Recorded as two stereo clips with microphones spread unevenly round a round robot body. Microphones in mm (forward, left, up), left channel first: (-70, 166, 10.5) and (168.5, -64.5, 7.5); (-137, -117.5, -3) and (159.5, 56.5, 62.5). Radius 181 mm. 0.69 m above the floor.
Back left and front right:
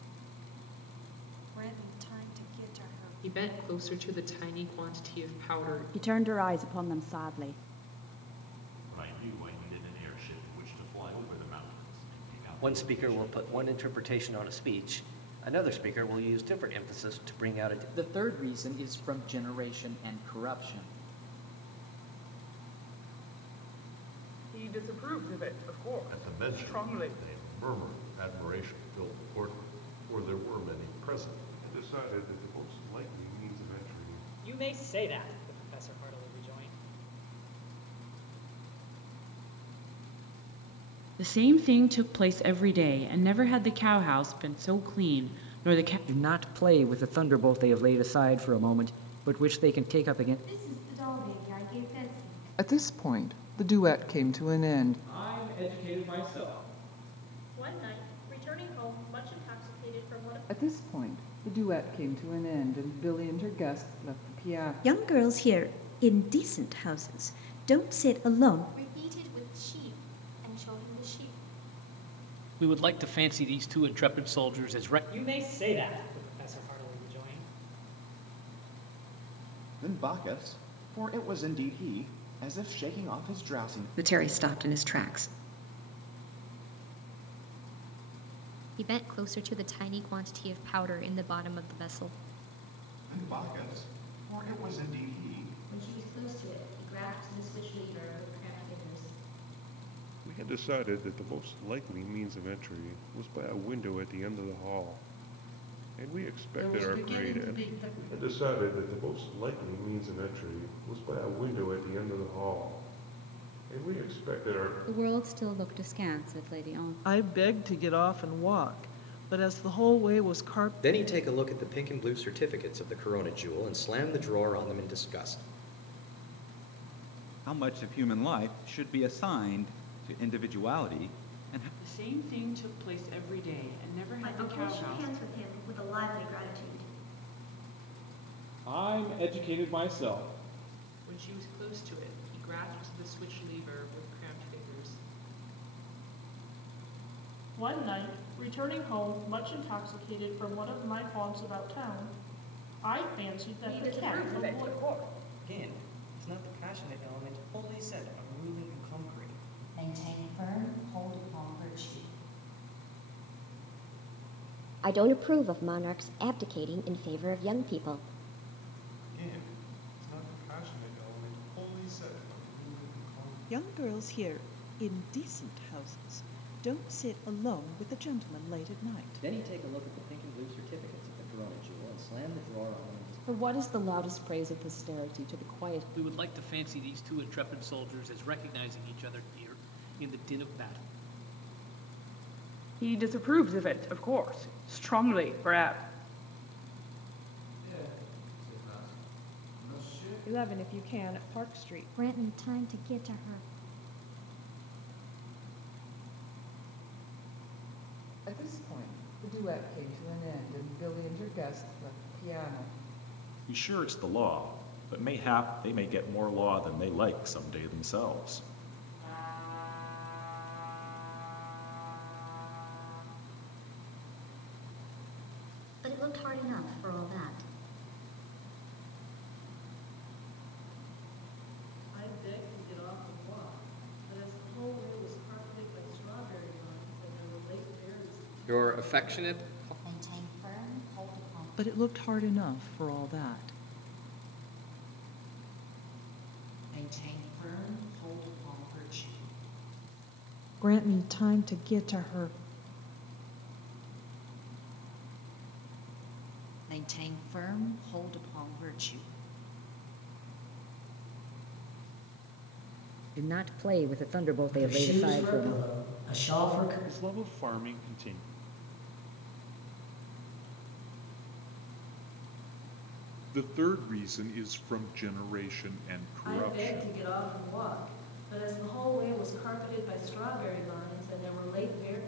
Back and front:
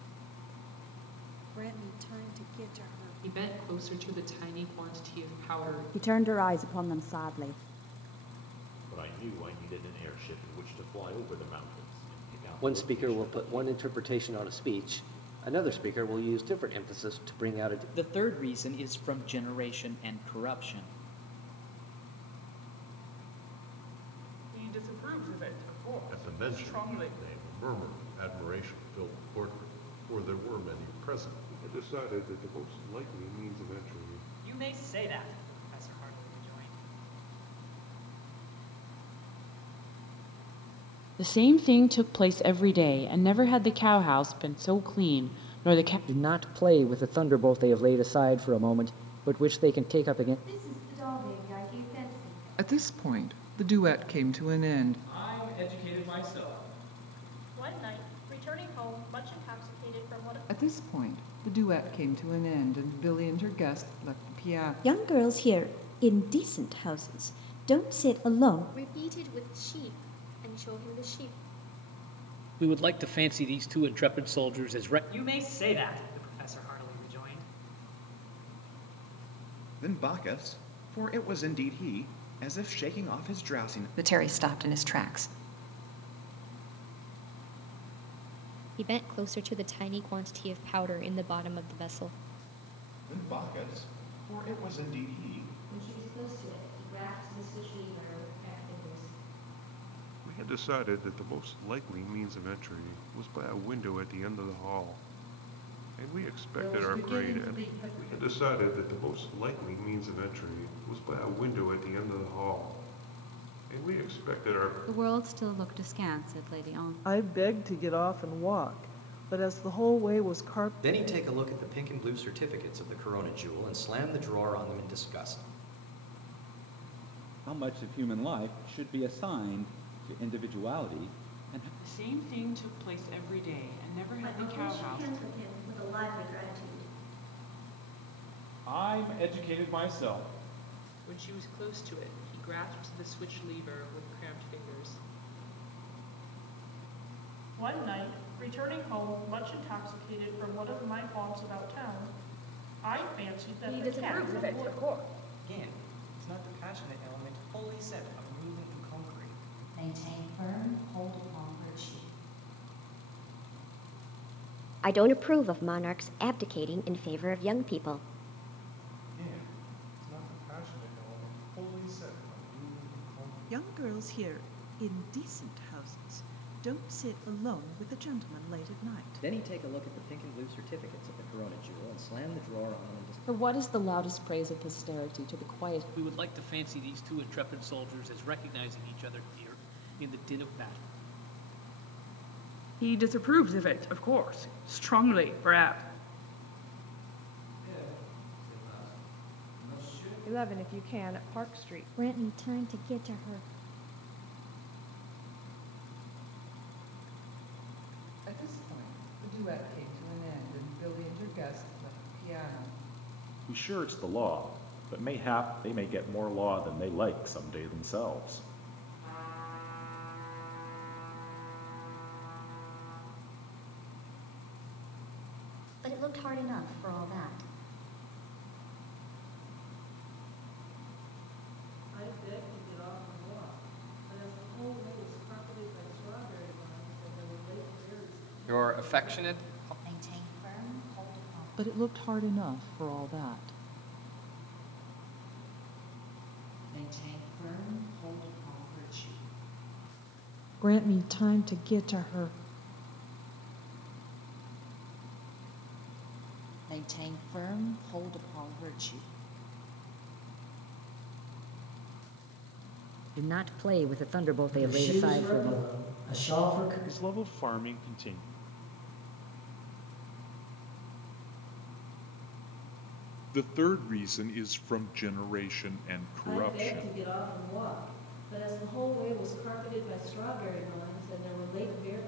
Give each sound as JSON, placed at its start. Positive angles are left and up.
{"t": 1.6, "sound": "a woman speaking", "azimuth_deg": -40, "distance_m": 2.0}
{"t": 3.2, "sound": "a woman speaking", "azimuth_deg": 85, "distance_m": 2.5}
{"t": 5.9, "sound": "a woman speaking", "azimuth_deg": -130, "distance_m": 0.5}
{"t": 8.9, "sound": "a man speaking", "azimuth_deg": -80, "distance_m": 2.0}
{"t": 12.6, "sound": "a man speaking", "azimuth_deg": -50, "distance_m": 1.3}
{"t": 17.9, "sound": "a man speaking", "azimuth_deg": -115, "distance_m": 1.1}
{"t": 24.5, "sound": "a woman speaking", "azimuth_deg": 50, "distance_m": 3.0}
{"t": 26.1, "sound": "a man speaking", "azimuth_deg": -15, "distance_m": 3.0}
{"t": 31.5, "sound": "a man speaking", "azimuth_deg": -45, "distance_m": 2.0}
{"t": 34.4, "sound": "a man speaking", "azimuth_deg": 65, "distance_m": 2.5}
{"t": 41.2, "sound": "a woman speaking", "azimuth_deg": -90, "distance_m": 0.7}
{"t": 46.1, "sound": "a man speaking", "azimuth_deg": -55, "distance_m": 0.6}
{"t": 50.5, "sound": "a woman speaking", "azimuth_deg": 120, "distance_m": 6.5}
{"t": 52.6, "sound": "a woman speaking", "azimuth_deg": 65, "distance_m": 0.6}
{"t": 55.1, "sound": "a man speaking", "azimuth_deg": -140, "distance_m": 9.5}
{"t": 57.6, "sound": "a woman speaking", "azimuth_deg": -160, "distance_m": 3.0}
{"t": 60.5, "sound": "a woman speaking", "azimuth_deg": -140, "distance_m": 0.8}
{"t": 64.8, "sound": "a woman speaking", "azimuth_deg": 165, "distance_m": 0.8}
{"t": 68.7, "sound": "a woman speaking", "azimuth_deg": -90, "distance_m": 1.8}
{"t": 72.6, "sound": "a man speaking", "azimuth_deg": -40, "distance_m": 0.9}
{"t": 75.1, "sound": "a man speaking", "azimuth_deg": -115, "distance_m": 2.5}
{"t": 79.8, "sound": "a man speaking", "azimuth_deg": -115, "distance_m": 1.2}
{"t": 84.0, "sound": "a woman speaking", "azimuth_deg": 10, "distance_m": 1.1}
{"t": 88.8, "sound": "a woman speaking", "azimuth_deg": -45, "distance_m": 0.6}
{"t": 93.1, "sound": "a man speaking", "azimuth_deg": -80, "distance_m": 4.0}
{"t": 95.7, "sound": "a woman speaking", "azimuth_deg": 105, "distance_m": 8.5}
{"t": 100.2, "sound": "a man speaking", "azimuth_deg": 5, "distance_m": 0.7}
{"t": 106.6, "sound": "a man speaking", "azimuth_deg": 115, "distance_m": 5.0}
{"t": 108.0, "sound": "a man speaking", "azimuth_deg": -120, "distance_m": 2.0}
{"t": 114.9, "sound": "a woman speaking", "azimuth_deg": 0, "distance_m": 1.0}
{"t": 117.0, "sound": "a woman speaking", "azimuth_deg": 145, "distance_m": 0.5}
{"t": 120.8, "sound": "a man speaking", "azimuth_deg": 75, "distance_m": 2.0}
{"t": 127.5, "sound": "a man speaking", "azimuth_deg": 110, "distance_m": 0.8}
{"t": 131.8, "sound": "a woman speaking", "azimuth_deg": -175, "distance_m": 2.0}
{"t": 134.2, "sound": "a woman speaking", "azimuth_deg": 95, "distance_m": 8.0}
{"t": 138.7, "sound": "a man speaking", "azimuth_deg": 25, "distance_m": 1.6}
{"t": 141.1, "sound": "a woman speaking", "azimuth_deg": -100, "distance_m": 2.5}
{"t": 147.6, "sound": "a woman speaking", "azimuth_deg": 60, "distance_m": 5.0}
{"t": 153.7, "sound": "a woman speaking", "azimuth_deg": -55, "distance_m": 3.5}
{"t": 155.4, "sound": "a man speaking", "azimuth_deg": 20, "distance_m": 4.5}
{"t": 159.8, "sound": "a woman speaking", "azimuth_deg": 170, "distance_m": 3.5}
{"t": 164.8, "sound": "a woman speaking", "azimuth_deg": -95, "distance_m": 0.6}
{"t": 169.1, "sound": "a man speaking", "azimuth_deg": 115, "distance_m": 3.5}
{"t": 173.5, "sound": "a woman speaking", "azimuth_deg": 75, "distance_m": 0.9}
{"t": 179.2, "sound": "a man speaking", "azimuth_deg": -105, "distance_m": 1.5}
{"t": 183.3, "sound": "a woman speaking", "azimuth_deg": -105, "distance_m": 1.1}
{"t": 185.9, "sound": "a man speaking", "azimuth_deg": -15, "distance_m": 1.3}
{"t": 192.8, "sound": "a woman speaking", "azimuth_deg": -135, "distance_m": 0.9}
{"t": 197.6, "sound": "a man speaking", "azimuth_deg": 180, "distance_m": 9.0}
{"t": 200.3, "sound": "a woman speaking", "azimuth_deg": 140, "distance_m": 1.1}
{"t": 202.0, "sound": "a woman speaking", "azimuth_deg": -45, "distance_m": 0.6}
{"t": 208.3, "sound": "a woman speaking", "azimuth_deg": 55, "distance_m": 2.5}
{"t": 213.5, "sound": "a man speaking", "azimuth_deg": 140, "distance_m": 1.1}
{"t": 219.0, "sound": "a trumpet", "azimuth_deg": 160, "distance_m": 9.0}
{"t": 225.8, "sound": "a woman speaking", "azimuth_deg": 5, "distance_m": 3.0}
{"t": 231.9, "sound": "a woman speaking", "azimuth_deg": 115, "distance_m": 8.5}
{"t": 238.5, "sound": "a man speaking", "azimuth_deg": 15, "distance_m": 1.4}
{"t": 239.8, "sound": "a woman speaking", "azimuth_deg": 35, "distance_m": 5.5}
{"t": 241.6, "sound": "a woman speaking", "azimuth_deg": 115, "distance_m": 0.5}
{"t": 246.7, "sound": "a woman speaking", "azimuth_deg": 130, "distance_m": 7.5}
{"t": 250.6, "sound": "a woman speaking", "azimuth_deg": -160, "distance_m": 0.6}
{"t": 256.7, "sound": "a woman speaking", "azimuth_deg": 150, "distance_m": 1.3}
{"t": 263.2, "sound": "a man speaking", "azimuth_deg": -10, "distance_m": 0.5}
{"t": 264.5, "sound": "a man speaking", "azimuth_deg": 130, "distance_m": 7.5}
{"t": 266.9, "sound": "a man speaking", "azimuth_deg": -105, "distance_m": 0.8}
{"t": 273.3, "sound": "a man speaking", "azimuth_deg": -100, "distance_m": 0.7}
{"t": 276.2, "sound": "a woman speaking", "azimuth_deg": 140, "distance_m": 7.0}